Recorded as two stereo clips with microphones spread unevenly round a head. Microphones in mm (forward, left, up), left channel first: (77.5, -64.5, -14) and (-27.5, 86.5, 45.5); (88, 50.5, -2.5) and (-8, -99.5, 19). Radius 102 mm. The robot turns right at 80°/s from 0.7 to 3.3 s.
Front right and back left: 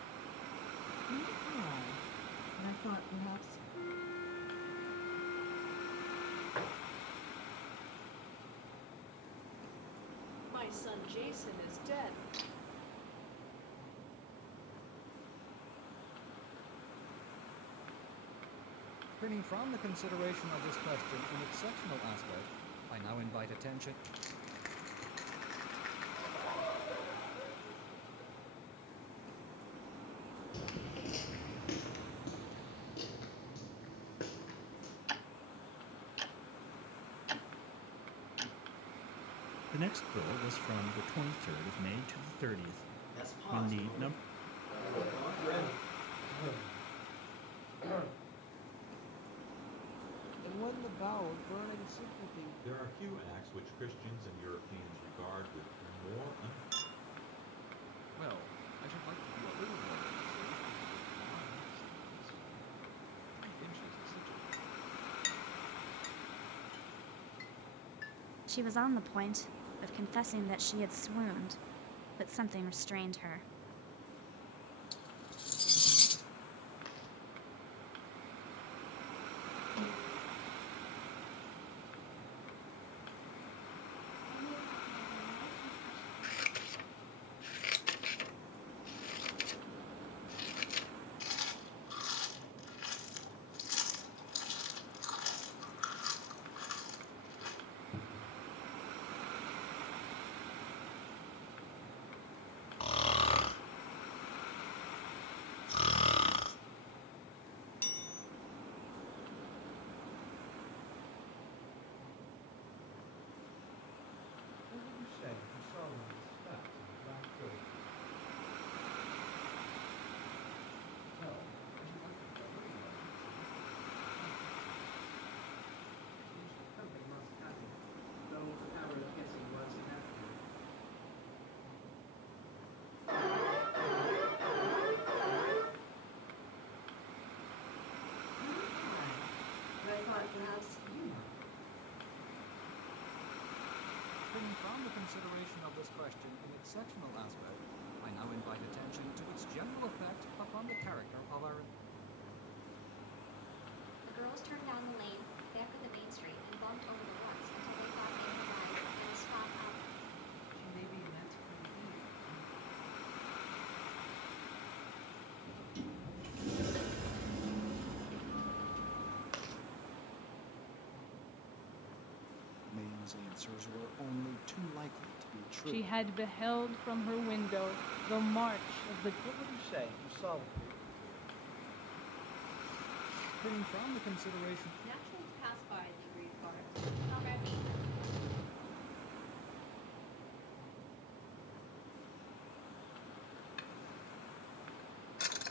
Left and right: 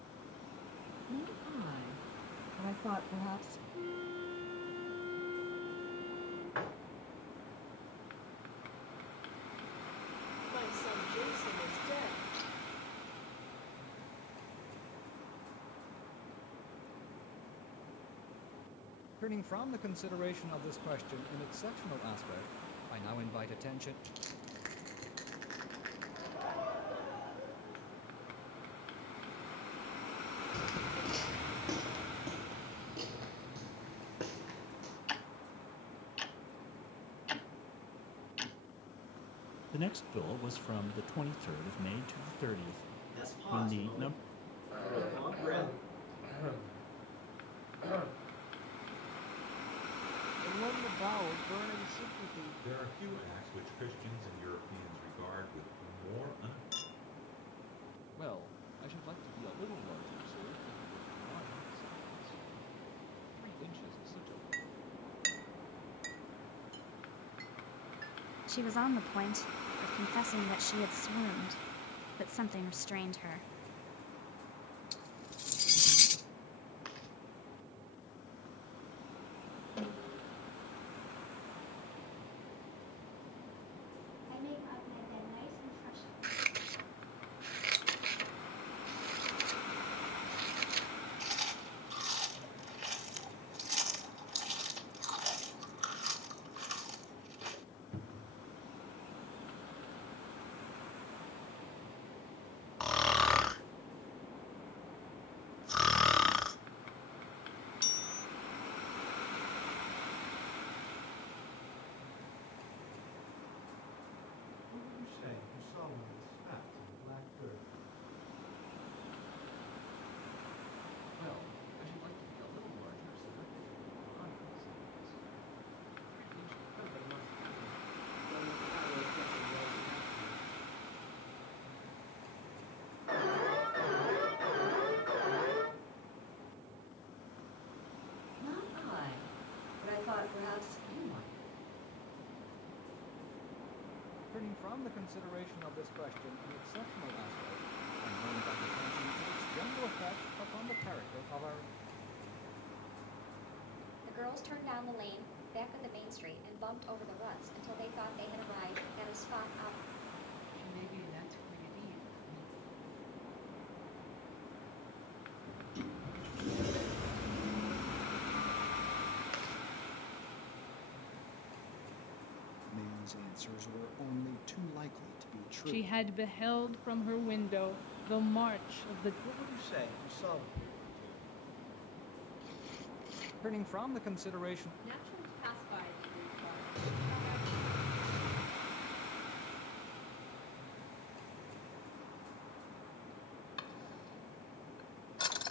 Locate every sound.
1.1 s a woman speaking: 170° left, 1.0 m; by 3.6 s 10° right, 1.0 m
3.7 s a flute: 65° right, 1.7 m
6.5 s a door slam: 160° right, 3.5 m
10.5 s a woman speaking: 120° left, 3.5 m
12.3 s a camera shutter: 160° left, 4.5 m
19.2 s a man speaking: 80° left, 0.7 m
24.0 s crushing: 145° right, 1.6 m
26.1 s laughter: 145° right, 5 m
30.5 s footsteps: 25° left, 1.0 m; by 35.0 s 110° right, 3 m
35.1 s ticking: 145° left, 0.9 m
39.7 s a man speaking: 90° left, 0.9 m
43.1 s a man speaking: 125° right, 9 m
44.7 s a cough: 135° right, 3.5 m
50.4 s a woman speaking: 55° right, 0.9 m
52.6 s a man speaking: 160° right, 3 m
56.7 s a clink: 115° left, 0.8 m
58.2 s a man speaking: 110° left, 1.1 m
64.5 s a clink: 90° right, 0.9 m
68.5 s a woman speaking: 85° left, 0.6 m
74.9 s cutlery clinking: 10° left, 0.9 m
76.8 s chewing: 120° right, 3 m
79.8 s a snare drum: 145° left, 5 m
84.3 s a woman speaking: 100° right, 6.5 m
86.2 s scissors: 115° right, 0.5 m
91.2 s chewing: 70° right, 1.9 m
97.9 s a cupboard door: 165° right, 0.8 m
102.8 s snoring: 25° right, 1.3 m
107.8 s a chime: 5° left, 1.0 m
114.7 s a man speaking: 145° right, 5 m
121.2 s a man speaking: 125° right, 6 m
126.8 s a man speaking: 85° right, 3 m
133.1 s an alarm: 160° right, 4 m
138.4 s a woman speaking: 100° right, 7 m
144.3 s a man speaking: 140° left, 0.9 m
150.7 s a microwave: 90° right, 5 m
154.1 s a woman speaking: 85° right, 4 m
158.8 s tapping: 115° right, 8.5 m
160.6 s a woman speaking: 105° right, 3.5 m
165.5 s a sliding door: straight behind, 2.5 m
169.3 s chewing: 170° right, 1.6 m
172.7 s a man speaking: 35° left, 1.0 m
175.7 s a woman speaking: 20° left, 0.8 m
179.2 s a man speaking: 40° left, 1.6 m
180.6 s tearing paper: 65° left, 1.3 m
183.4 s a man speaking: 35° right, 0.9 m
184.8 s a woman speaking: 175° right, 3.5 m
186.7 s an explosion: 165° right, 1.9 m
193.6 s a drawer: 10° right, 1.4 m